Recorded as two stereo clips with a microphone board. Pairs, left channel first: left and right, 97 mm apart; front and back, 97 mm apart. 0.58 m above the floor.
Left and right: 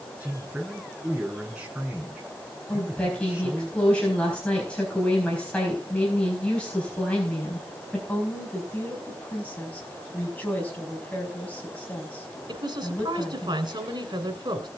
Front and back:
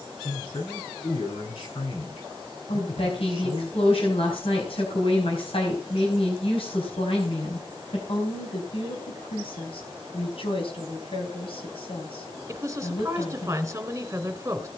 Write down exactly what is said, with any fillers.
seems very clear and strange. Oh, Becky, the So, explosion last night took away my sight, made me a useless blind man. But only the beautiful princess rejoiced over Caribou's success. It was a surprise to find so many feathered folks.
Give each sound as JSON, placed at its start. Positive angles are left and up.
{"t": 0.2, "sound": "a man speaking", "azimuth_deg": -10, "distance_m": 8.5}
{"t": 2.7, "sound": "a woman speaking", "azimuth_deg": 10, "distance_m": 4.0}
{"t": 8.1, "sound": "a woman speaking", "azimuth_deg": 15, "distance_m": 4.0}
{"t": 12.5, "sound": "a woman speaking", "azimuth_deg": -120, "distance_m": 2.5}